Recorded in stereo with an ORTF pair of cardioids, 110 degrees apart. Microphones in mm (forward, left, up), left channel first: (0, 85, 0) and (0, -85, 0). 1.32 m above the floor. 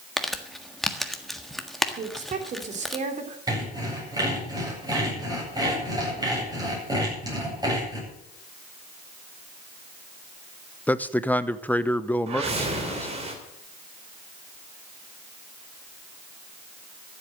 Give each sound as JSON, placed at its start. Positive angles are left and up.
{"t": 0.2, "sound": "crumpling", "azimuth_deg": 0, "distance_m": 1.6}
{"t": 2.0, "sound": "a woman speaking", "azimuth_deg": -40, "distance_m": 3.5}
{"t": 3.5, "sound": "sawing", "azimuth_deg": -20, "distance_m": 9.5}
{"t": 10.9, "sound": "a man speaking", "azimuth_deg": 10, "distance_m": 0.9}
{"t": 12.3, "sound": "a whoosh", "azimuth_deg": -35, "distance_m": 3.0}